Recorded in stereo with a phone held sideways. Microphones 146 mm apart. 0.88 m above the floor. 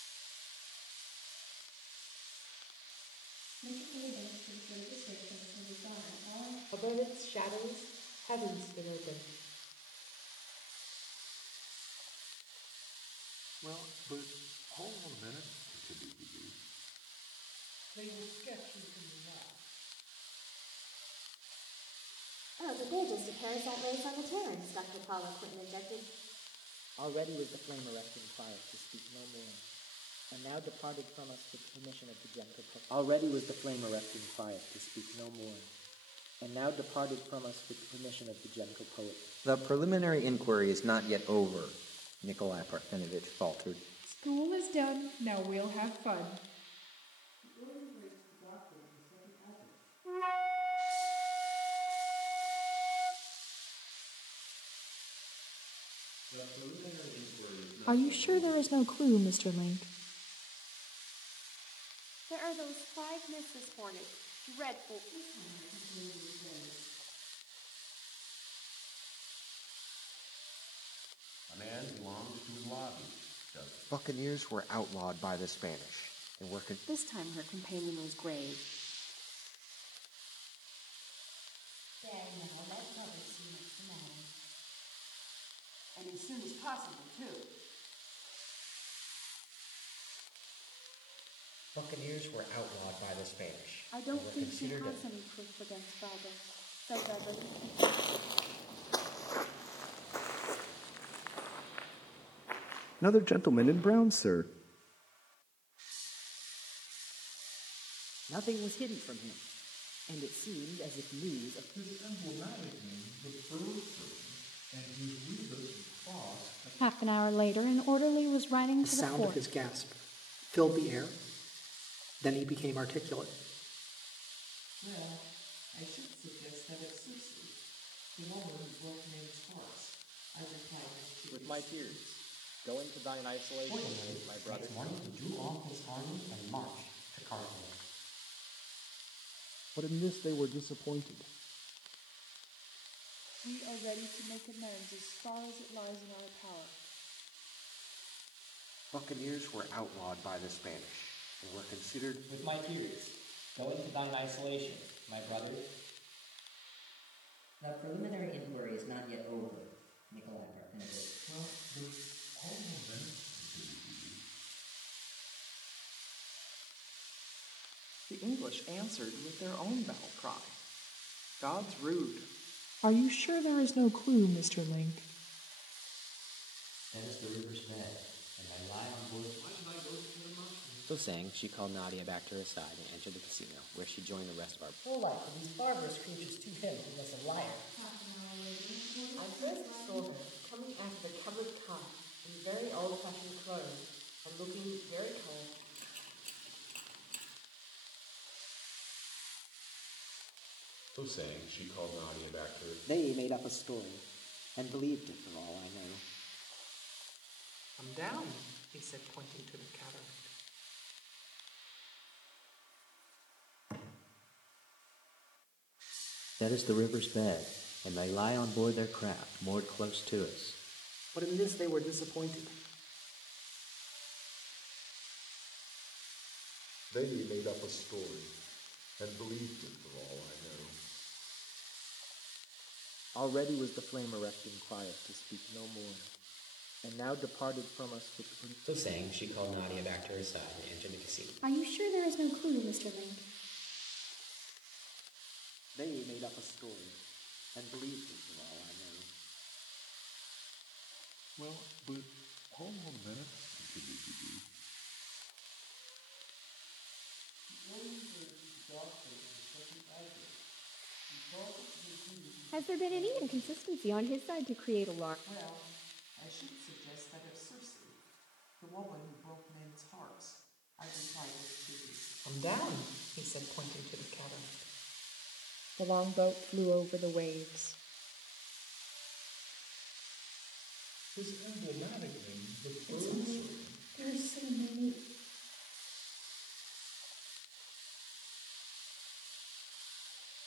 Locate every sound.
3.6 s a woman speaking: 85° right, 5.5 m
6.7 s a woman speaking: 60° left (ahead or behind), 3.5 m
13.6 s a man speaking: 20° right (ahead or behind), 2 m
17.9 s a man speaking: 75° left (ahead or behind), 4.5 m
22.6 s a woman speaking: 30° right (ahead or behind), 2.5 m
27.0 s a man speaking: 50° right (ahead or behind), 1.4 m
32.9 s a man speaking: 40° right (ahead or behind), 1.4 m
39.5 s a man speaking: 25° right (ahead or behind), 1.0 m
44.1 s a woman speaking: 65° right (ahead or behind), 1.9 m
47.4 s a man speaking: 60° left (ahead or behind), 9 m
50.0 s a flute: 5° right (ahead or behind), 1.3 m
56.3 s a man speaking: 85° left, 7.5 m
57.9 s a woman speaking: 35° left (ahead or behind), 0.7 m
62.3 s a woman speaking: 10° left (ahead or behind), 1.8 m
65.1 s a woman speaking: 40° left (ahead or behind), 9 m
71.5 s a man speaking: 15° left (ahead or behind), 4.5 m
73.9 s a man speaking: 25° left (ahead or behind), 0.7 m
76.9 s a woman speaking: 15° right (ahead or behind), 1.3 m
82.0 s a woman speaking: 55° right (ahead or behind), 6.5 m
86.0 s a woman speaking: 5° right (ahead or behind), 6.5 m
91.8 s a man speaking: 80° left, 3.5 m
93.9 s a woman speaking: 25° left (ahead or behind), 2 m
97.0 s footsteps: 25° left (ahead or behind), 1.1 m; by 104.0 s 15° left (ahead or behind), 6 m
103.0 s a man speaking: 15° left (ahead or behind), 0.7 m
108.3 s a man speaking: 10° left (ahead or behind), 1.3 m
111.8 s a man speaking: 5° left (ahead or behind), 5.5 m
116.8 s a woman speaking: 40° left (ahead or behind), 0.8 m
118.8 s a man speaking: centre (ahead or behind), 2 m
124.8 s a woman speaking: 80° right, 6 m
131.3 s a man speaking: 30° right (ahead or behind), 1.3 m
133.7 s a man speaking: 20° left (ahead or behind), 7 m
139.8 s a man speaking: 35° left (ahead or behind), 0.6 m
143.4 s a woman speaking: 55° left (ahead or behind), 1.6 m
148.9 s a man speaking: 20° left (ahead or behind), 1.9 m
152.3 s a man speaking: 40° right (ahead or behind), 4.5 m
157.6 s a man speaking: 60° right (ahead or behind), 6.5 m
161.3 s a man speaking: 40° left (ahead or behind), 5.5 m
168.1 s a woman speaking: centre (ahead or behind), 1.9 m
172.8 s a woman speaking: 50° left (ahead or behind), 1.1 m
176.9 s a man speaking: 45° left (ahead or behind), 7.5 m
179.4 s a man speaking: 40° left (ahead or behind), 8 m
180.9 s a man speaking: 35° right (ahead or behind), 0.9 m
184.8 s a man speaking: 65° left (ahead or behind), 4 m
187.8 s a woman speaking: 45° left (ahead or behind), 8 m
189.2 s a woman speaking: 40° right (ahead or behind), 5 m
195.6 s a dropped coin: 65° right (ahead or behind), 1.8 m
200.9 s a man speaking: 35° left (ahead or behind), 4 m
202.9 s a man speaking: 40° left (ahead or behind), 1.5 m
207.8 s a woman speaking: centre (ahead or behind), 3.5 m
213.7 s a thud: 10° right (ahead or behind), 8.5 m
216.4 s a man speaking: 35° left (ahead or behind), 0.9 m
221.2 s a man speaking: 15° left (ahead or behind), 2 m
226.9 s a man speaking: 30° left (ahead or behind), 3 m
233.2 s a man speaking: 25° left (ahead or behind), 0.9 m
238.7 s a man speaking: 65° right (ahead or behind), 3.5 m
241.4 s a woman speaking: 70° right (ahead or behind), 2.5 m
245.8 s a man speaking: 20° left (ahead or behind), 2.0 m
251.4 s a man speaking: 45° left (ahead or behind), 1.2 m
257.5 s a man speaking: 45° left (ahead or behind), 6.5 m
262.5 s a woman speaking: 5° left (ahead or behind), 0.6 m
265.3 s a woman speaking: 25° left (ahead or behind), 7 m
272.2 s a woman speaking: 45° left (ahead or behind), 3.5 m
275.8 s a woman speaking: 65° right (ahead or behind), 0.9 m
281.2 s a man speaking: 75° right (ahead or behind), 4.5 m
282.9 s a woman speaking: 70° right (ahead or behind), 5 m